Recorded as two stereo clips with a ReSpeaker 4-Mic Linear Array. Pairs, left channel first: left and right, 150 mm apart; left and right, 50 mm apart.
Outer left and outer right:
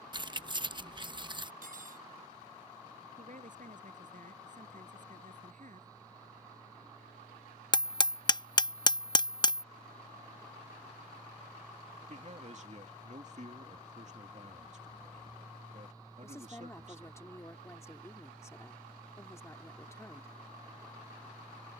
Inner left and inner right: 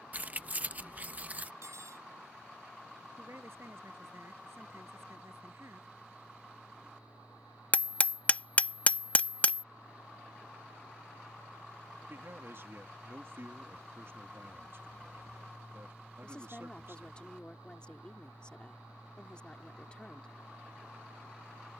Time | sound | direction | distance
0.1 | keys jangling | 30° right (ahead or behind) | ?
1.6 | cutlery clinking | 75° right (ahead or behind) | ?
3.2 | a woman speaking | 60° right (ahead or behind) | ?
7.7 | hammering | 30° left (ahead or behind) | ?
12.1 | a man speaking | 50° right (ahead or behind) | ?
16.2 | a woman speaking | 20° left (ahead or behind) | ?